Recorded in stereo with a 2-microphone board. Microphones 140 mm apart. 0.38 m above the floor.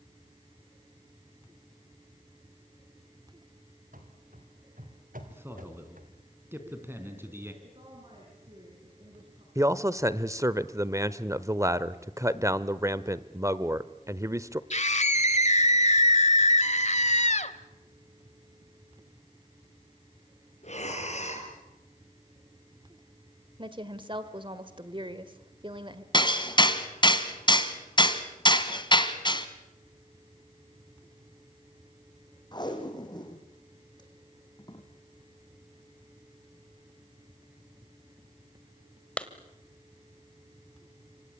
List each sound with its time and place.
3.9 s running footsteps: 80° right, 4.5 m; by 6.1 s 75° right (ahead or behind), 3 m
5.3 s a man speaking: 15° right (ahead or behind), 4 m
7.6 s a woman speaking: 35° right (ahead or behind), 6 m
9.6 s a man speaking: 20° right (ahead or behind), 0.9 m
14.7 s a scream: 55° left (ahead or behind), 1.3 m
20.6 s breathing: 55° left (ahead or behind), 5 m
23.6 s a woman speaking: 35° right (ahead or behind), 1.7 m
26.1 s hammering: 35° left (ahead or behind), 1.6 m
32.5 s tape being pulled: 30° left (ahead or behind), 3.5 m
39.2 s a clap: 10° left (ahead or behind), 1.6 m